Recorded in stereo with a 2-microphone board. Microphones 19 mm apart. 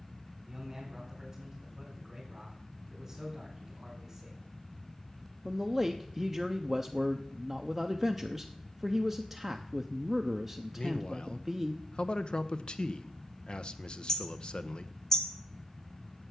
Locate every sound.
0.4 s a man speaking: 20° right (ahead or behind), 4.5 m
5.5 s a man speaking: 5° right (ahead or behind), 0.7 m
10.7 s a man speaking: 55° left (ahead or behind), 0.8 m
14.1 s hammering: 20° left (ahead or behind), 1.4 m